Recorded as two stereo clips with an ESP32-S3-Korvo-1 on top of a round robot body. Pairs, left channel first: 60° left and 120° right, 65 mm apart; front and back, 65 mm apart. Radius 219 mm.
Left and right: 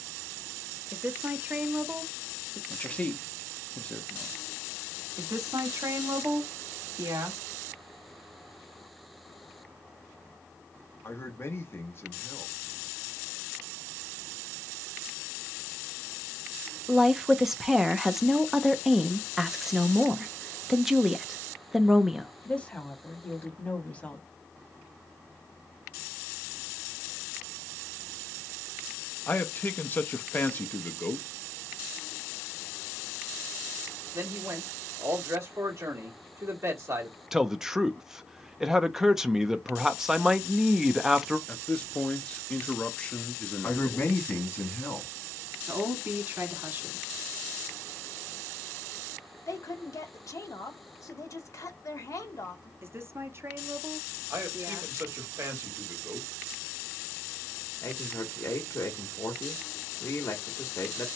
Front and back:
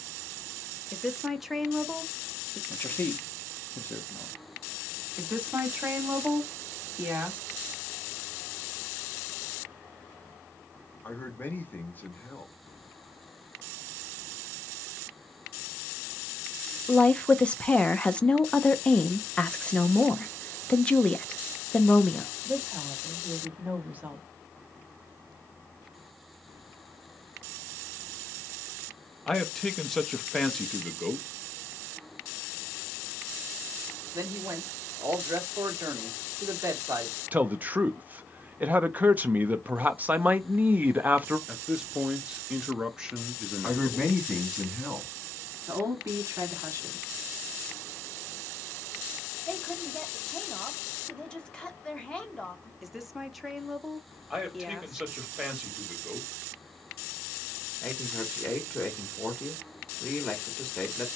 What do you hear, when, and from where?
0.9 s a woman speaking: 95° right, 0.9 m
2.7 s a man speaking: 10° left, 1.0 m
5.2 s a woman speaking: 120° right, 1.6 m
11.0 s a man speaking: 45° left, 1.2 m
16.9 s a woman speaking: 45° right, 0.7 m
22.4 s a woman speaking: 125° left, 1.2 m
29.3 s a man speaking: 80° left, 0.8 m
34.1 s a man speaking: 145° right, 1.4 m
37.3 s a man speaking: 165° left, 0.7 m
41.5 s a man speaking: 110° left, 0.8 m
43.6 s a man speaking: 90° left, 1.8 m
45.7 s a woman speaking: 170° right, 1.8 m
49.5 s a woman speaking: 75° left, 1.2 m
52.8 s a woman speaking: 90° right, 1.0 m
54.3 s a man speaking: 100° right, 1.6 m
57.8 s a man speaking: 80° left, 1.2 m